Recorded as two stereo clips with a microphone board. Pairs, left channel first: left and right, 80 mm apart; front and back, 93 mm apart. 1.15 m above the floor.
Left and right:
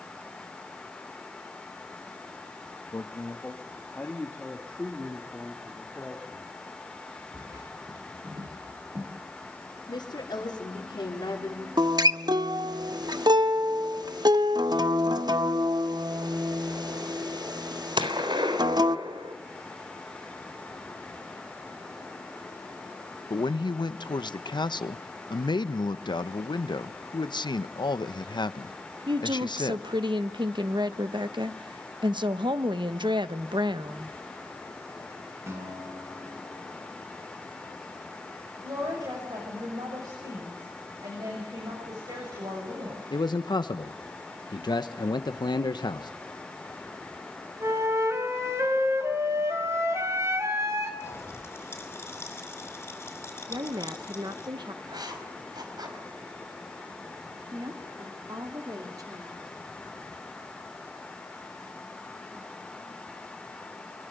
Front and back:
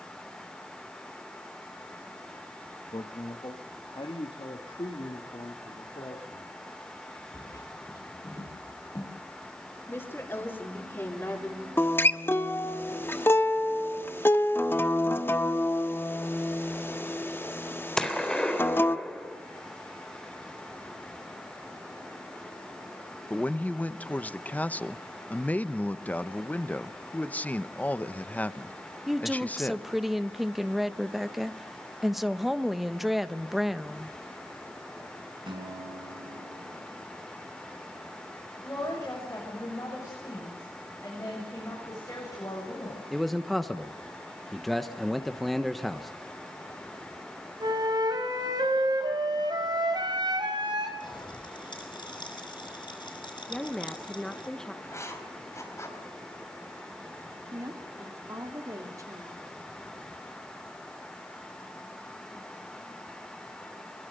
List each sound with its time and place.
2.9 s a man speaking: 30° left, 1.4 m; by 6.5 s 10° left, 3.5 m
7.3 s footsteps: 55° right, 5.5 m; by 9.1 s 45° right, 5 m
9.9 s a woman speaking: 60° left, 3.5 m
11.8 s a guitar: 65° right, 1.1 m
18.0 s a gunshot: 85° right, 3.5 m
23.3 s a man speaking: 70° left, 0.9 m
29.1 s a woman speaking: 95° right, 1.1 m
35.5 s a guitar: 145° right, 6 m
38.6 s a woman speaking: 60° right, 7 m
43.1 s a man speaking: 90° left, 1.1 m
47.6 s a flute: 145° right, 4.5 m
51.0 s a pop: 30° left, 5.5 m
53.5 s a woman speaking: 85° right, 1.1 m
54.8 s writing: 60° right, 4.5 m
57.5 s a woman speaking: 130° right, 2.5 m